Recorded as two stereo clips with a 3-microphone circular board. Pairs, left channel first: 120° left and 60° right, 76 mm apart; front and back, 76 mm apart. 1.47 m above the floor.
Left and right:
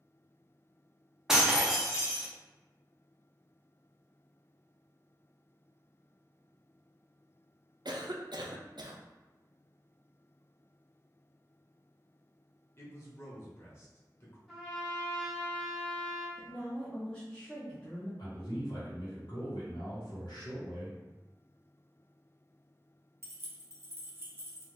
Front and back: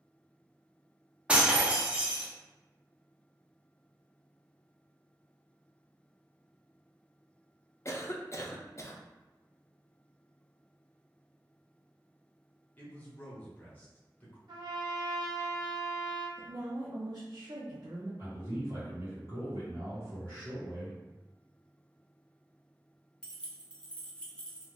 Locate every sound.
1.3 s breaking glass: 135° right, 0.6 m
7.8 s a cough: 50° right, 0.5 m
12.8 s a man speaking: 65° left, 1.1 m
14.5 s a trumpet: 150° right, 0.9 m
16.4 s a woman speaking: 165° right, 0.6 m
18.2 s a man speaking: 130° left, 1.5 m
23.2 s keys jangling: 65° right, 0.6 m